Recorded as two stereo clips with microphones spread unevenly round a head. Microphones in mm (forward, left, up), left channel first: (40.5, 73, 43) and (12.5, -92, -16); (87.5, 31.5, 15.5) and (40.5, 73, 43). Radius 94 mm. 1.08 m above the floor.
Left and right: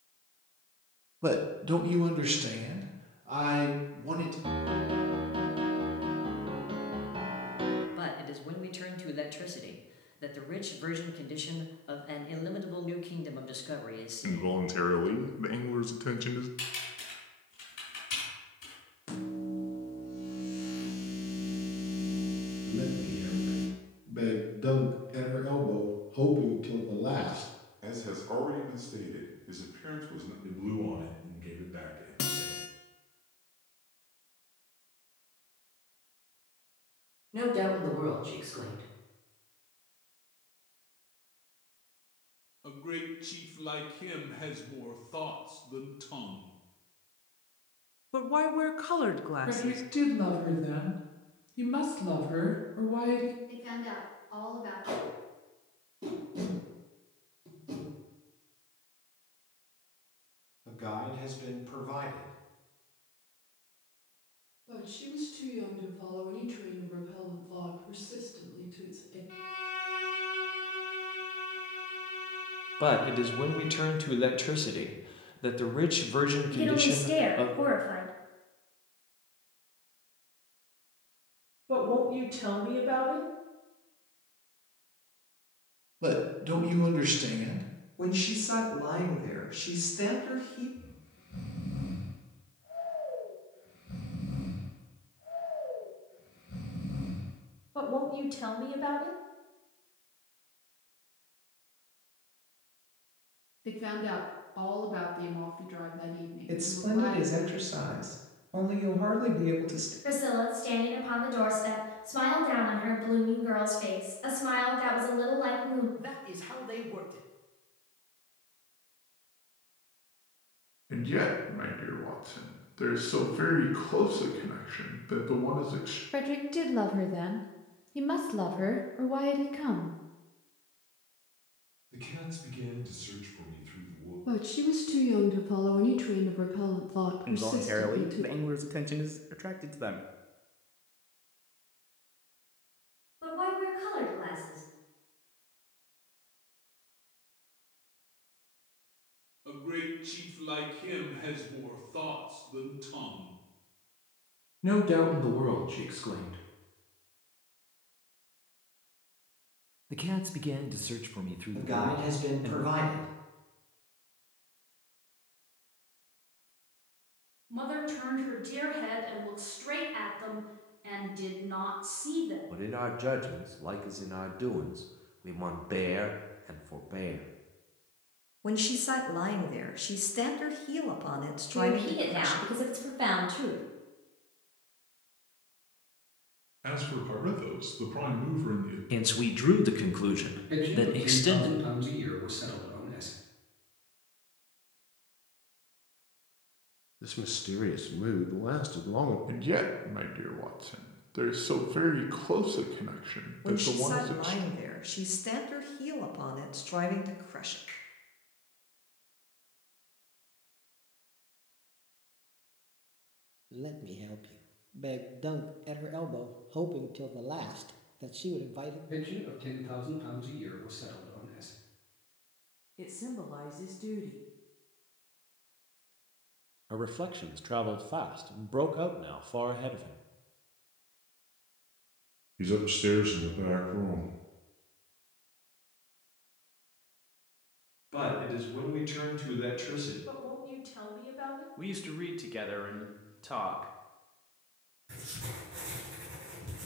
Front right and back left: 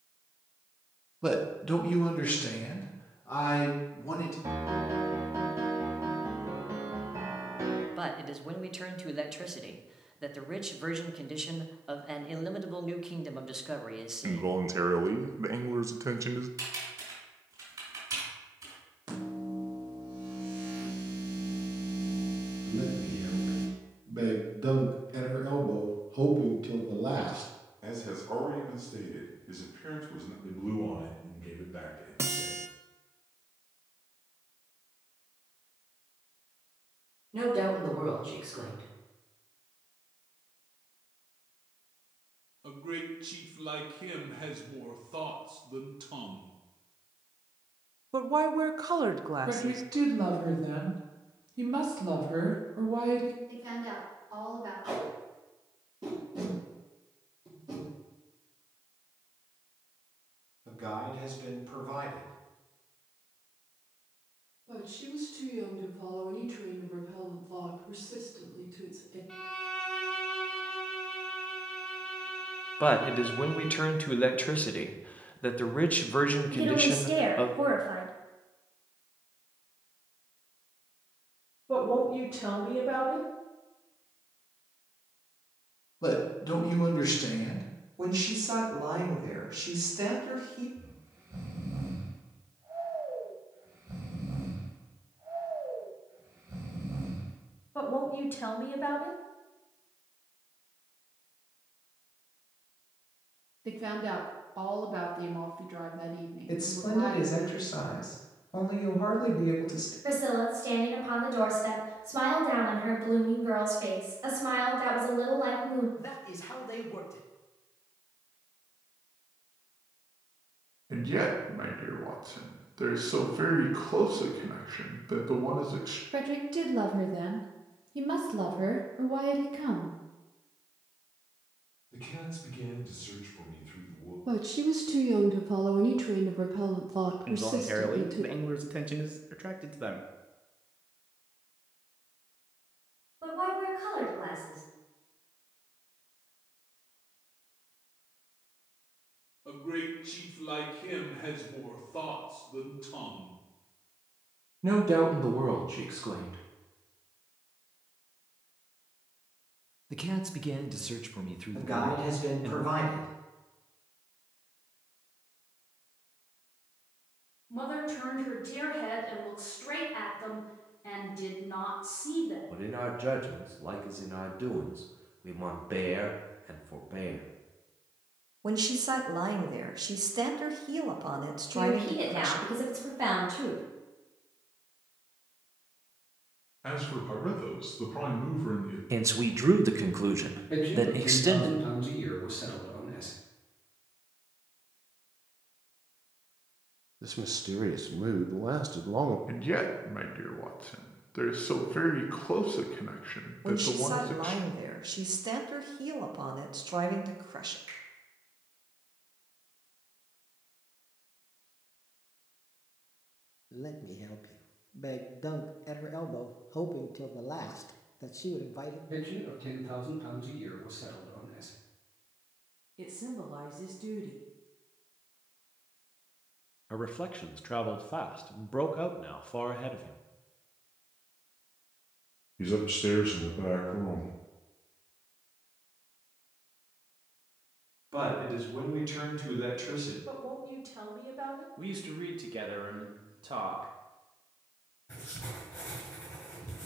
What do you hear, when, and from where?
1.2 s a man speaking: 115° right, 0.7 m; by 4.3 s 70° right, 2 m
4.4 s a piano: 155° right, 0.6 m
8.0 s a man speaking: 45° left, 1.2 m
14.2 s a man speaking: 90° left, 0.9 m
16.6 s typing on a keyboard: 125° left, 4 m
19.1 s a microwave: 130° left, 2 m
22.7 s a man speaking: 125° left, 2 m
27.8 s a man speaking: 160° right, 1.8 m
30.4 s a man speaking: 130° right, 2.5 m
32.2 s a guitar: 80° left, 1.0 m
37.3 s a woman speaking: 175° right, 3 m
42.6 s a man speaking: 155° left, 1.1 m
48.1 s a woman speaking: 105° left, 0.6 m
49.5 s a woman speaking: 120° left, 2.0 m
53.5 s a woman speaking: 130° left, 3.5 m
54.8 s tape being pulled: 165° right, 2.5 m
60.6 s a man speaking: 150° left, 2.5 m
64.7 s a woman speaking: 140° left, 3 m
69.3 s a violin: 45° left, 1.6 m
72.8 s a man speaking: 10° left, 0.9 m
76.5 s a woman speaking: 135° left, 1.1 m
81.7 s a woman speaking: 145° right, 2 m
86.0 s a man speaking: 60° right, 1.4 m
88.0 s a woman speaking: 115° left, 2.5 m
90.8 s snoring: 110° left, 3 m
97.8 s a woman speaking: 10° left, 1.9 m
103.7 s a woman speaking: 110° left, 1.0 m
106.5 s a woman speaking: 50° right, 2.0 m
110.0 s a woman speaking: 130° left, 3.5 m
116.0 s a man speaking: 25° right, 2.0 m
120.9 s a man speaking: 110° left, 1.6 m
126.1 s a woman speaking: 170° left, 1.0 m
131.9 s a man speaking: 115° right, 2.5 m
134.3 s a woman speaking: 105° left, 0.7 m
137.3 s a man speaking: 130° right, 0.6 m
143.2 s a woman speaking: 120° left, 4 m
149.4 s a man speaking: 115° right, 2.5 m
154.6 s a woman speaking: 100° left, 1.2 m
159.9 s a man speaking: 105° right, 0.6 m
161.5 s a man speaking: 150° right, 2.5 m
167.5 s a woman speaking: 90° right, 2.5 m
172.5 s a man speaking: 150° right, 0.8 m
178.4 s a woman speaking: 120° left, 1.0 m
181.5 s a woman speaking: 155° right, 1.7 m
186.6 s a man speaking: 115° right, 1.1 m
188.9 s a man speaking: 90° left, 0.9 m
190.5 s a man speaking: 110° right, 2.5 m
197.0 s a man speaking: 100° left, 0.5 m
199.3 s a man speaking: 80° right, 0.8 m
203.4 s a woman speaking: 120° left, 0.9 m
207.7 s a finger snap: 135° left, 3 m
213.5 s a man speaking: 55° right, 0.6 m
218.9 s a man speaking: 155° left, 3.5 m
222.8 s a woman speaking: 165° left, 0.9 m
226.7 s a man speaking: 80° right, 0.5 m
232.4 s a man speaking: 105° right, 0.8 m
237.9 s a man speaking: 125° left, 3 m
240.1 s a woman speaking: 100° left, 2 m
241.6 s a man speaking: 175° left, 0.9 m
244.9 s writing: 100° right, 3.5 m